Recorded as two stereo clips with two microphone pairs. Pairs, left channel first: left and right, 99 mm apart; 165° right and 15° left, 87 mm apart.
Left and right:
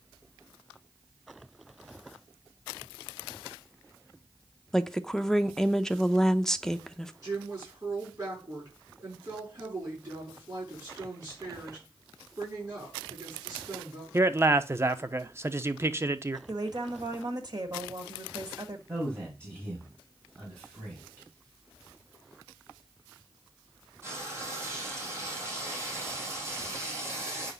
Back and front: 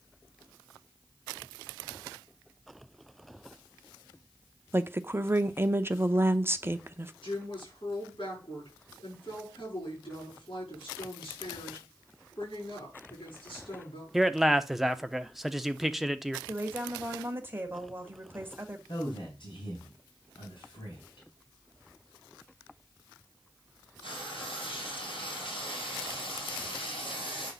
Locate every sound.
4.7 s a woman speaking: 5° left, 0.6 m
7.2 s a woman speaking: 150° right, 7.5 m
14.1 s a man speaking: 75° right, 0.7 m
16.5 s a woman speaking: 50° right, 1.6 m
18.9 s a man speaking: 160° right, 3.5 m
24.0 s frying: 155° right, 4 m